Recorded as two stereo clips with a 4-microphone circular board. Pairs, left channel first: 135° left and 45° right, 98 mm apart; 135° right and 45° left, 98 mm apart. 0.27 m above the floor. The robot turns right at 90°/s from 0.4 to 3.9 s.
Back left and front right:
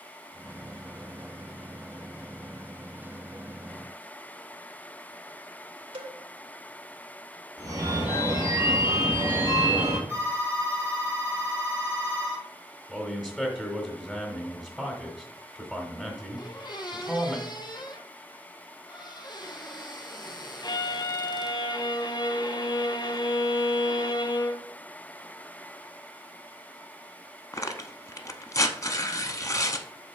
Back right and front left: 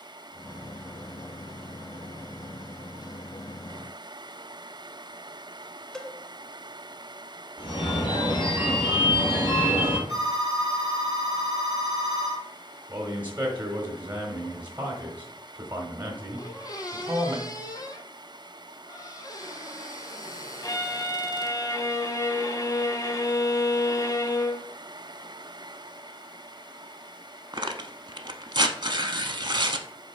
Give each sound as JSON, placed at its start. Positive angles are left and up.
{"t": 5.9, "sound": "a cowbell", "azimuth_deg": -50, "distance_m": 0.7}
{"t": 7.6, "sound": "a phone ringing", "azimuth_deg": -105, "distance_m": 3.5}
{"t": 10.1, "sound": "a phone ringing", "azimuth_deg": -105, "distance_m": 4.0}
{"t": 12.9, "sound": "a man speaking", "azimuth_deg": 70, "distance_m": 1.3}
{"t": 16.4, "sound": "a squeak", "azimuth_deg": 175, "distance_m": 0.7}
{"t": 20.6, "sound": "a violin", "azimuth_deg": 175, "distance_m": 0.5}
{"t": 27.5, "sound": "tearing paper", "azimuth_deg": 80, "distance_m": 0.5}